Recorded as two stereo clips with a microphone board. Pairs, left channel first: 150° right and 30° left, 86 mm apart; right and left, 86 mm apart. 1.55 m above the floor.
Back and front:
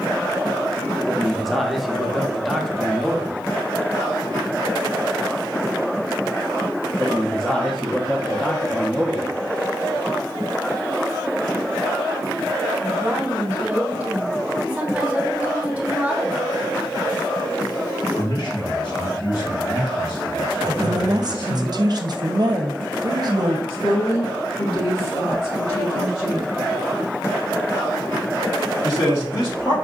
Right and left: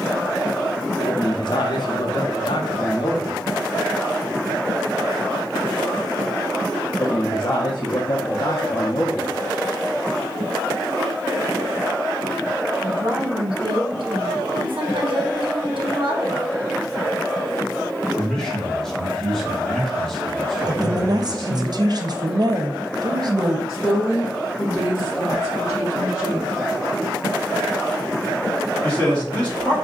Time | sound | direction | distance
1.1 | a man speaking | 60° right | 0.7 m
7.0 | a man speaking | 75° right | 0.6 m
12.8 | a woman speaking | 105° left | 1.3 m
18.1 | a man speaking | 175° right | 2 m
20.7 | a woman speaking | 60° left | 0.6 m
23.7 | a woman speaking | 145° right | 2.5 m
28.8 | a man speaking | 170° right | 1.5 m